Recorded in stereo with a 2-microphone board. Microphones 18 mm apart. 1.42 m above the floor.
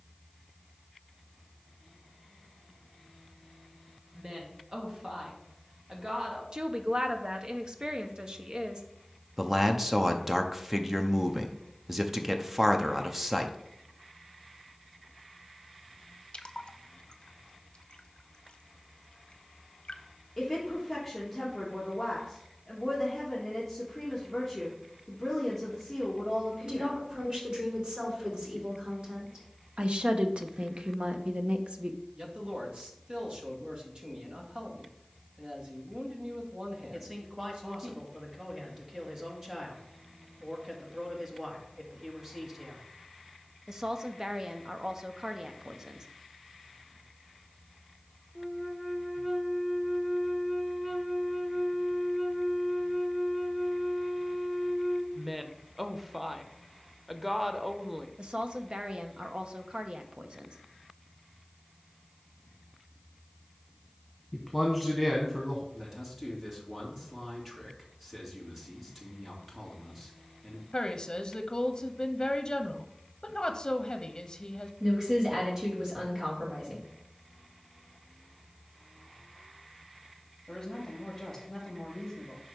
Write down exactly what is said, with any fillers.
She will be glad of that, inexperienced as she is. The lad saw a dark figure moving, as if to get farther out of sight. If in perfection tempered were the wax, and were the heaven in its supremest virtue, the brilliance of the seal would all appear. Do not reproach the dream itself for this evil content. I shuddered to think who might be the next victim. Yet the Lord still showed mercy to me and upheld me, and as he wounded me with one hand. It seemed quite possible for the Kohen to kill his own child, or cut the throat of his wife if the humor seized him. The salts of barium are also cardiac poisons. Men, oh fie, a god only. The salts of barium are also cardiac poisons. He plunged it in for the... Let us do this one sly trick, says Ulysses to Neoptolemus. And Perry says the colds have been very general, but not so heavy as he has... Nux's attitude was uncompromising. There is nothing more just, nothing more reasonable.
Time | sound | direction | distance
4.1 | a woman speaking | 30° right (ahead or behind) | 1.8 m
6.5 | a woman speaking | 45° right (ahead or behind) | 0.8 m
9.4 | a man speaking | 10° right (ahead or behind) | 0.7 m
16.3 | a splash | 55° left (ahead or behind) | 0.6 m
20.4 | a woman speaking | 10° left (ahead or behind) | 1.5 m
26.6 | a woman speaking | 65° right (ahead or behind) | 4 m
29.8 | a woman speaking | 80° right | 0.8 m
32.1 | a man speaking | 85° right | 1.9 m
36.9 | a man speaking | 20° right (ahead or behind) | 1.7 m
43.7 | a woman speaking | 25° right (ahead or behind) | 0.7 m
48.4 | a flute | 10° right (ahead or behind) | 0.7 m
55.1 | a woman speaking | 15° right (ahead or behind) | 0.7 m
58.2 | a woman speaking | 65° right (ahead or behind) | 0.8 m
64.3 | a man speaking | 5° right (ahead or behind) | 1.0 m
65.7 | a man speaking | 10° right (ahead or behind) | 2 m
70.7 | a woman speaking | 40° left (ahead or behind) | 0.6 m
74.8 | a woman speaking | 15° right (ahead or behind) | 2.5 m
80.5 | a man speaking | 20° left (ahead or behind) | 3.5 m